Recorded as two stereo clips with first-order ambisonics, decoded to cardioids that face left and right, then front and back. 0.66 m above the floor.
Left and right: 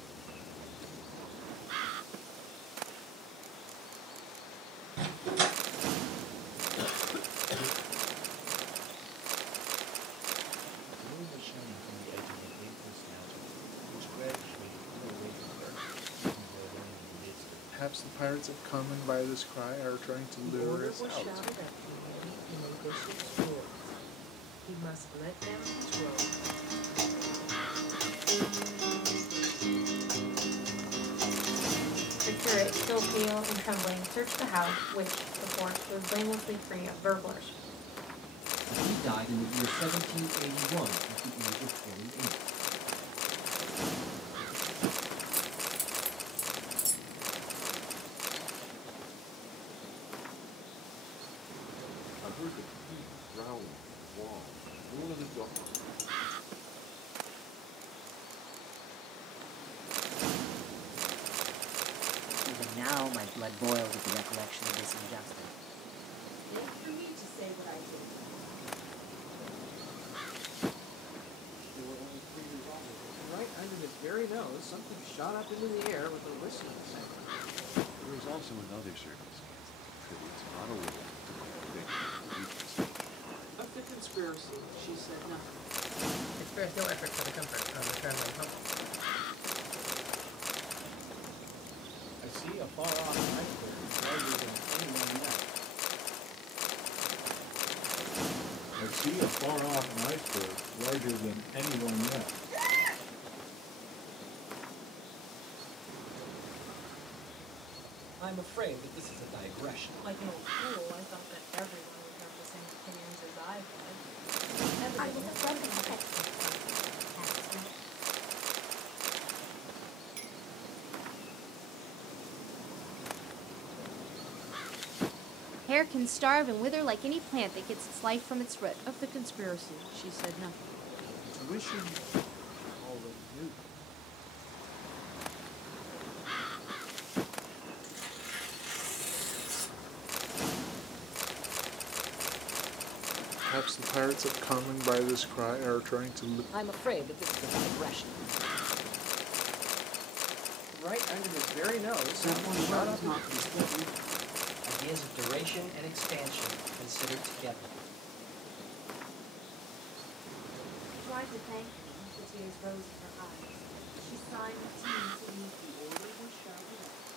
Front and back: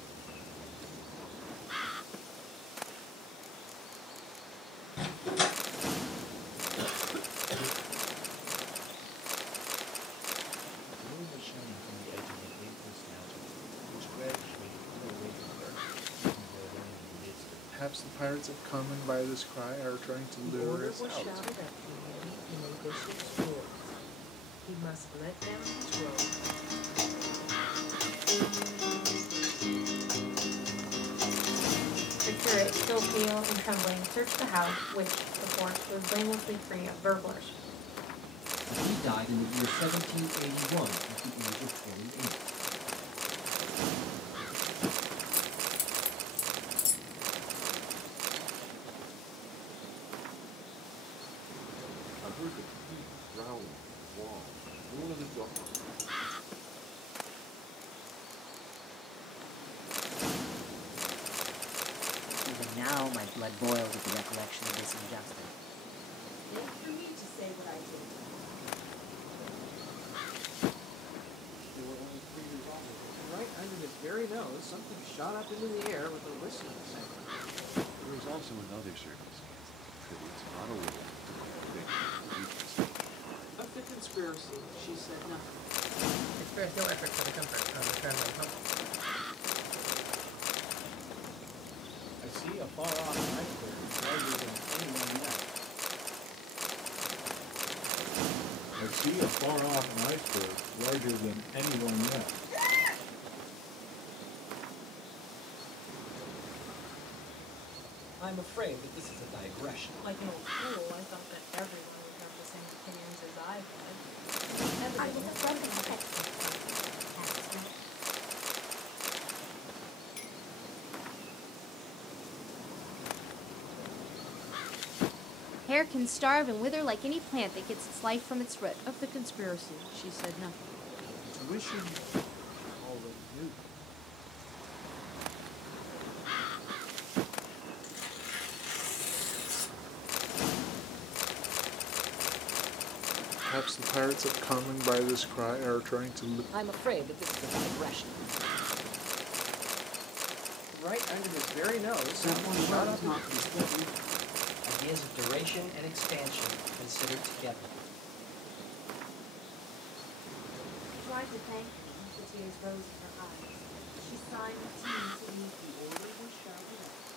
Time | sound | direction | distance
5.0 | a dog barking | 65° right | 4.5 m
6.8 | a cough | 85° left | 2 m
11.0 | a man speaking | 65° right | 1.5 m
17.7 | a man speaking | 90° left | 1.1 m
20.4 | a woman speaking | 50° right | 2.0 m
25.4 | a guitar | 35° right | 5 m
32.3 | a woman speaking | 45° left | 3 m
38.7 | a man speaking | 15° right | 3 m
45.3 | keys jangling | straight ahead | 2.5 m
52.2 | a man speaking | 115° left | 1.4 m
55.6 | dishes clattering | 65° left | 2 m
62.5 | a man speaking | 40° right | 0.8 m
66.4 | a woman speaking | 45° right | 4 m
71.7 | a man speaking | 35° right | 3 m
73.2 | a man speaking | 70° left | 1.5 m
78.0 | a man speaking | 130° left | 0.7 m
83.6 | a woman speaking | 35° right | 5.5 m
86.4 | a man speaking | 135° left | 1.8 m
92.2 | a man speaking | 65° right | 1.6 m
98.8 | a man speaking | 20° left | 1.7 m
102.5 | a baby crying | 35° right | 3.5 m
108.2 | a man speaking | 60° right | 2.5 m
110.0 | a woman speaking | 10° right | 2.5 m
115.0 | a woman speaking | 25° left | 2 m
120.2 | a clink | 60° right | 3.5 m
125.7 | a woman speaking | 80° right | 0.6 m
128.9 | a woman speaking | 50° right | 0.5 m
131.0 | a man speaking | 30° left | 0.8 m
137.8 | tearing paper | straight ahead | 2 m
143.4 | a man speaking | 95° right | 0.7 m
146.5 | a man speaking | 160° left | 0.8 m
150.7 | a man speaking | 25° left | 1.5 m
152.1 | a woman speaking | 40° right | 5 m
154.7 | a man speaking | 30° right | 4 m
160.9 | a woman speaking | 20° right | 4 m
165.6 | a woman speaking | 35° right | 3 m